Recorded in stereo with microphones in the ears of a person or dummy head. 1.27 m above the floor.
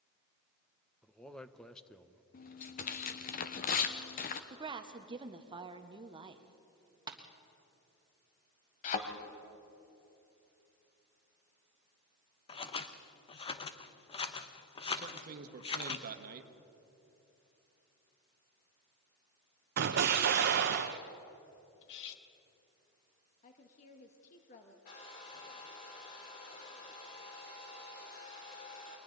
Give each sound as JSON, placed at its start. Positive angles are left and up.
{"t": 1.0, "sound": "a man speaking", "side_deg": 0, "distance_m": 0.9}
{"t": 2.3, "sound": "tearing paper", "side_deg": 45, "distance_m": 0.9}
{"t": 4.5, "sound": "a woman speaking", "side_deg": -25, "distance_m": 0.8}
{"t": 7.1, "sound": "tapping", "side_deg": -20, "distance_m": 1.3}
{"t": 8.8, "sound": "a thud", "side_deg": 45, "distance_m": 1.6}
{"t": 12.5, "sound": "scissors", "side_deg": 30, "distance_m": 0.9}
{"t": 15.0, "sound": "a man speaking", "side_deg": -50, "distance_m": 1.4}
{"t": 19.8, "sound": "an explosion", "side_deg": -55, "distance_m": 0.9}
{"t": 21.8, "sound": "cutlery clinking", "side_deg": 65, "distance_m": 1.0}
{"t": 23.4, "sound": "a woman speaking", "side_deg": 40, "distance_m": 1.4}
{"t": 24.9, "sound": "a hair dryer", "side_deg": 45, "distance_m": 3.5}